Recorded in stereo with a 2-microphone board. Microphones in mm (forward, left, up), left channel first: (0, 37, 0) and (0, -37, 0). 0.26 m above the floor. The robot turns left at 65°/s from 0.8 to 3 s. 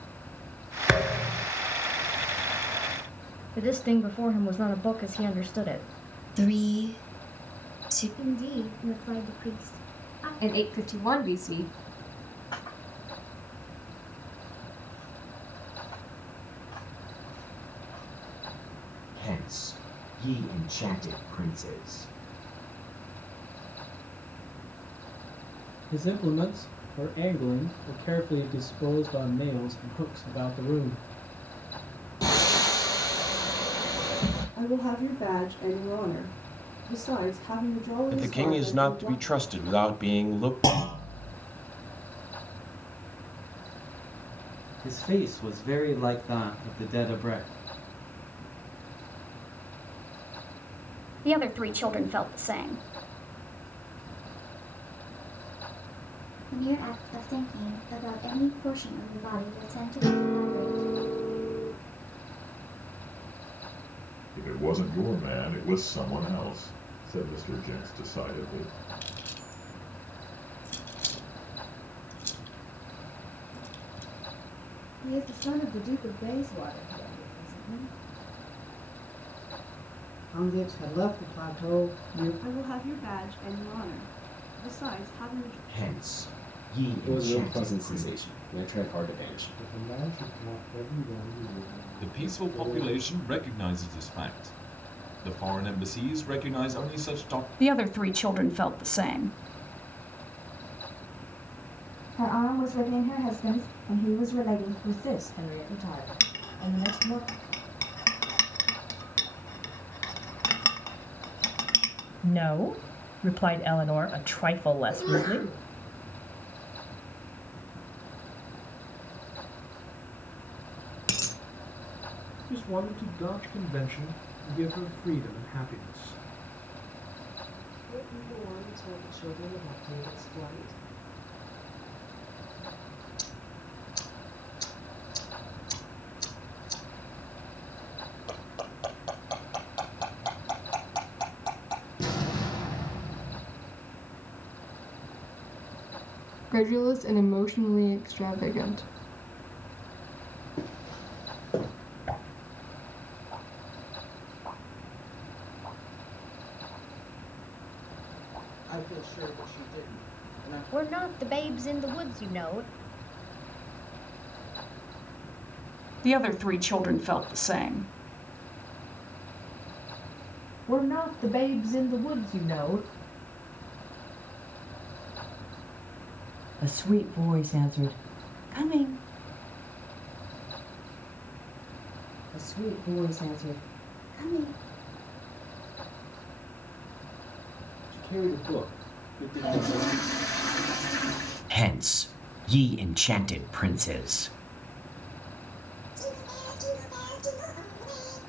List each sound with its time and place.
0.9 s a thud: 170° right, 0.9 m; by 1.5 s 155° left, 0.9 m
3.6 s a woman speaking: 20° left (ahead or behind), 1.0 m
6.4 s a woman speaking: 5° left (ahead or behind), 1.5 m
8.2 s a woman speaking: 30° left (ahead or behind), 2.5 m
10.4 s a woman speaking: 50° left (ahead or behind), 2 m
12.5 s a camera shutter: 85° left, 5.5 m
19.1 s a woman speaking: 65° left (ahead or behind), 5.5 m
25.9 s a man speaking: 65° left (ahead or behind), 4 m
32.2 s breathing: 60° left (ahead or behind), 1.6 m
34.6 s a woman speaking: 70° left (ahead or behind), 5.5 m
38.1 s a man speaking: 5° left (ahead or behind), 1.2 m
40.6 s a clunk: 55° left (ahead or behind), 4 m
44.8 s a man speaking: 35° left (ahead or behind), 2 m
51.2 s a woman speaking: 25° right (ahead or behind), 1.0 m
56.5 s a woman speaking: 70° left (ahead or behind), 4 m
60.0 s a guitar: 55° left (ahead or behind), 3.5 m
64.4 s a man speaking: 50° left (ahead or behind), 5.5 m
69.0 s keys jangling: 30° left (ahead or behind), 1.0 m
75.0 s a woman speaking: 65° left (ahead or behind), 6 m
80.3 s a man speaking: 55° left (ahead or behind), 3.5 m
82.4 s a woman speaking: 10° left (ahead or behind), 2.5 m
85.7 s a woman speaking: 70° left (ahead or behind), 4 m
87.0 s a man speaking: 75° left (ahead or behind), 5.5 m
89.6 s a man speaking: 70° left (ahead or behind), 4 m
92.0 s a man speaking: 5° left (ahead or behind), 1.8 m
97.6 s a woman speaking: 10° left (ahead or behind), 1.1 m
102.2 s a woman speaking: 55° left (ahead or behind), 2.0 m
104.8 s a woman speaking: 55° left (ahead or behind), 6.5 m
106.2 s a clink: 40° left (ahead or behind), 1.0 m
112.2 s a woman speaking: 30° left (ahead or behind), 1.1 m
114.9 s a sneeze: 70° left (ahead or behind), 3.5 m
121.1 s a dropped coin: 50° left (ahead or behind), 0.9 m
122.5 s a man speaking: 25° left (ahead or behind), 2.5 m
127.9 s a woman speaking: 55° left (ahead or behind), 6.5 m
133.2 s ticking: 70° left (ahead or behind), 2 m
138.3 s cutlery clinking: 80° left, 5 m
142.0 s an explosion: 80° left, 4 m
146.5 s a woman speaking: 50° left (ahead or behind), 1.7 m
150.6 s footsteps: 75° left (ahead or behind), 2.5 m; by 151.7 s 85° left, 3.5 m
152.1 s a pop: 25° left (ahead or behind), 3.5 m
158.7 s a woman speaking: 70° left (ahead or behind), 5.5 m
160.7 s a woman speaking: 10° left (ahead or behind), 1.0 m
166.0 s a woman speaking: 5° left (ahead or behind), 1.5 m
170.7 s a woman speaking: 45° left (ahead or behind), 1.5 m
176.6 s a woman speaking: 25° right (ahead or behind), 1.5 m
182.3 s a woman speaking: 50° left (ahead or behind), 5.5 m
187.9 s a man speaking: 75° left (ahead or behind), 6.5 m
189.3 s a toilet flushing: 50° left (ahead or behind), 3.5 m
191.5 s a woman speaking: 5° right (ahead or behind), 1.1 m
195.9 s singing: 85° left, 4.5 m